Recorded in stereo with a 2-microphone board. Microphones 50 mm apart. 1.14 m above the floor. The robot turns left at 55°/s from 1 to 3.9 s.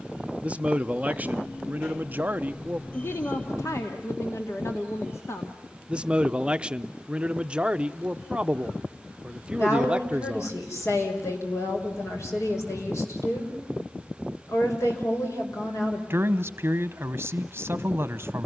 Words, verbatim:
This mode of election rendered a majority for... I'm getting awful tired of living under another woman's thumb. This mode of election rendered a majority more probable, for the fewer the electors are. Say if they dwell within our city as they used to do, or if they wholly have gone out of... During this period, I received several letters from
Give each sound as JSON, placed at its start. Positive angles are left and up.
{"t": 0.4, "sound": "a man speaking", "azimuth_deg": -45, "distance_m": 0.7}
{"t": 2.9, "sound": "a woman speaking", "azimuth_deg": 125, "distance_m": 1.8}
{"t": 5.9, "sound": "a man speaking", "side_deg": -20, "distance_m": 0.7}
{"t": 9.6, "sound": "a woman speaking", "side_deg": 75, "distance_m": 5.5}
{"t": 16.1, "sound": "a man speaking", "side_deg": -50, "distance_m": 0.9}